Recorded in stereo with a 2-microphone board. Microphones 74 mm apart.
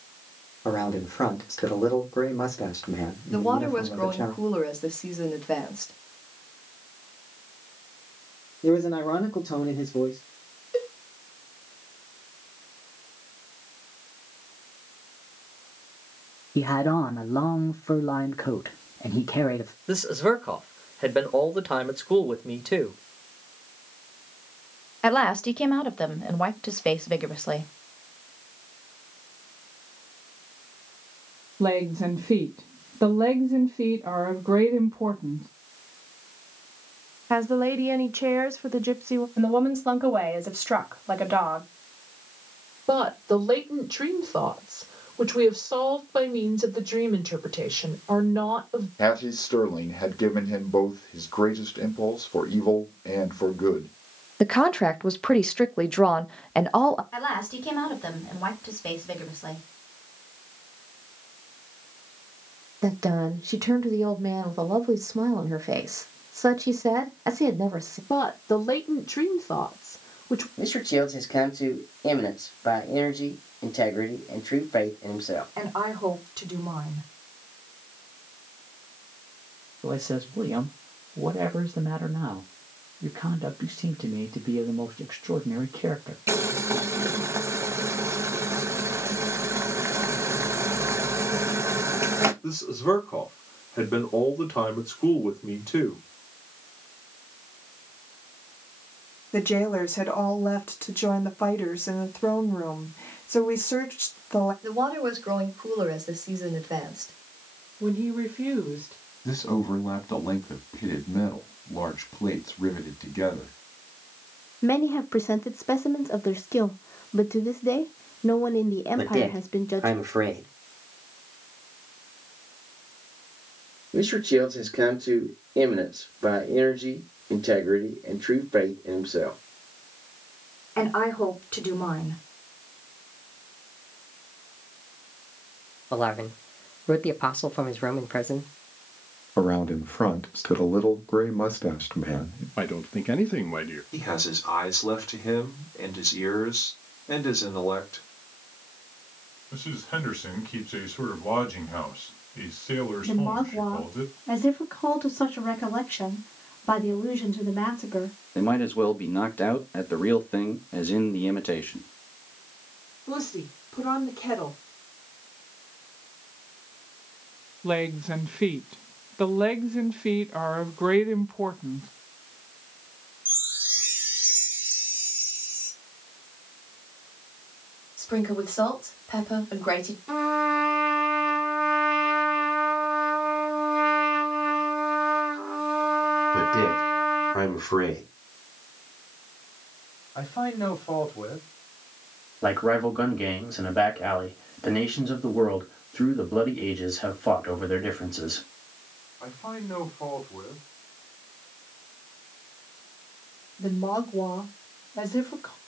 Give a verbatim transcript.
Around in front stood a little gray-mustached man. The water was growing cooler as the season advanced. There was an ironical tone in his voice. He had on a long fur-lined coat, and he carried a... This Zverkov had been all the time at school with me, too. At last he came out of them and wiped his face vigorously. Legs and feet. The legs and feet are of great importance. Has the lady any chairs for the gypsy? And the woman slunk away as if struck, like a dog. But the latent dream thoughts, which we have solved by means of the dream interpretation, are not of... Hattie Sterling had given him both his greatest impulse for evil and for good. The contract was pretty strictly drawn, and all... At last he came out of them and wiped his face vigorously. That done, she turned to the old man with a lovely smile on her face. Such, he said, as he had never seen. But the latent dream thoughts, which... Mister Childs has come to eminence by energy, integrity, and true faith in himself. And I hope to do mine. So I says, William, whatever's the matter now? Your conduct, you seem to me to be of the most extraordinary character. This Zverkov had been all the time at school with me, too. The jailers had all left to join the fighters in the throne room, so we searched the... The water was growing cooler as the season advanced. When he refused... This overlapped a length of pitted metal, large plates riveted together. Many have presented specimens of their skill, but to this day, no one in the Empire Dick, has been judged... I'm afraid. Mister Childs has come to eminence by energy, integrity, and true faith in himself. And I hope to do mine. Alarvin wrote the apostle from his Roman prison. Around in front stood a little gray-mustached man. I don't think anything, my dear. He has his eyes left to him, and his ears, and his intellect. Missus Henderson keeps a sort of lodging house. A sailor's home, Mark she calls it. As if recalled to such a recollection by the allusion to the massacre. They might as well be knocked out at the real thing as in the imitation. Felicity, put on the kettle. Legs and feet. The legs and feet are of great importance. Sprinkle with salt, pepper, and grated... But Dick, I'm afraid. I find no fault with. Like rival gun gangs in a back alley, the nations of the world through the bloody ages have fought over their differences. I find no fault with. The Magua, as if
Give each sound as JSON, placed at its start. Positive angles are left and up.
{"t": 0.7, "sound": "a man speaking", "side_deg": 45, "distance_m": 1.6}
{"t": 3.3, "sound": "a woman speaking", "side_deg": 10, "distance_m": 1.3}
{"t": 8.6, "sound": "a man speaking", "side_deg": 65, "distance_m": 0.9}
{"t": 10.7, "sound": "a cowbell", "side_deg": 10, "distance_m": 0.7}
{"t": 16.6, "sound": "a man speaking", "side_deg": 45, "distance_m": 0.5}
{"t": 19.9, "sound": "a man speaking", "side_deg": -5, "distance_m": 0.7}
{"t": 25.0, "sound": "a woman speaking", "side_deg": 15, "distance_m": 0.7}
{"t": 31.6, "sound": "a woman speaking", "side_deg": -50, "distance_m": 0.6}
{"t": 37.3, "sound": "a woman speaking", "side_deg": -35, "distance_m": 0.6}
{"t": 39.4, "sound": "a woman speaking", "side_deg": -30, "distance_m": 1.4}
{"t": 42.9, "sound": "a woman speaking", "side_deg": -60, "distance_m": 2.5}
{"t": 49.0, "sound": "a man speaking", "side_deg": 60, "distance_m": 1.2}
{"t": 54.4, "sound": "a woman speaking", "side_deg": 10, "distance_m": 0.5}
{"t": 57.1, "sound": "a woman speaking", "side_deg": 30, "distance_m": 3.5}
{"t": 62.8, "sound": "a woman speaking", "side_deg": -50, "distance_m": 1.0}
{"t": 68.1, "sound": "a woman speaking", "side_deg": 50, "distance_m": 0.7}
{"t": 70.6, "sound": "a man speaking", "side_deg": 60, "distance_m": 1.7}
{"t": 75.6, "sound": "a woman speaking", "side_deg": -80, "distance_m": 2.5}
{"t": 79.8, "sound": "a man speaking", "side_deg": -60, "distance_m": 0.9}
{"t": 86.3, "sound": "boiling", "side_deg": -40, "distance_m": 0.5}
{"t": 92.4, "sound": "a man speaking", "side_deg": 35, "distance_m": 2.0}
{"t": 99.3, "sound": "a woman speaking", "side_deg": 30, "distance_m": 1.3}
{"t": 104.6, "sound": "a woman speaking", "side_deg": -65, "distance_m": 2.5}
{"t": 107.8, "sound": "a woman speaking", "side_deg": -20, "distance_m": 1.6}
{"t": 109.2, "sound": "a man speaking", "side_deg": 50, "distance_m": 1.3}
{"t": 114.6, "sound": "a woman speaking", "side_deg": 40, "distance_m": 0.5}
{"t": 119.0, "sound": "a man speaking", "side_deg": -50, "distance_m": 1.3}
{"t": 123.9, "sound": "a man speaking", "side_deg": -75, "distance_m": 2.0}
{"t": 130.8, "sound": "a woman speaking", "side_deg": 25, "distance_m": 3.0}
{"t": 135.9, "sound": "a man speaking", "side_deg": 20, "distance_m": 0.6}
{"t": 139.4, "sound": "a man speaking", "side_deg": 25, "distance_m": 1.1}
{"t": 142.6, "sound": "a man speaking", "side_deg": 20, "distance_m": 0.6}
{"t": 143.9, "sound": "a man speaking", "side_deg": 40, "distance_m": 2.5}
{"t": 149.5, "sound": "a man speaking", "side_deg": 45, "distance_m": 3.0}
{"t": 153.0, "sound": "a woman speaking", "side_deg": 25, "distance_m": 1.9}
{"t": 158.3, "sound": "a man speaking", "side_deg": 25, "distance_m": 0.8}
{"t": 163.1, "sound": "a woman speaking", "side_deg": 60, "distance_m": 3.0}
{"t": 167.6, "sound": "a woman speaking", "side_deg": -10, "distance_m": 0.6}
{"t": 173.2, "sound": "a chime", "side_deg": -30, "distance_m": 1.1}
{"t": 178.0, "sound": "a woman speaking", "side_deg": 30, "distance_m": 3.5}
{"t": 180.1, "sound": "a trumpet", "side_deg": -5, "distance_m": 1.6}
{"t": 186.3, "sound": "a man speaking", "side_deg": 60, "distance_m": 3.0}
{"t": 190.2, "sound": "a man speaking", "side_deg": 65, "distance_m": 1.8}
{"t": 192.4, "sound": "a man speaking", "side_deg": 5, "distance_m": 2.0}
{"t": 199.2, "sound": "a man speaking", "side_deg": 25, "distance_m": 3.0}
{"t": 203.6, "sound": "a woman speaking", "side_deg": 50, "distance_m": 2.0}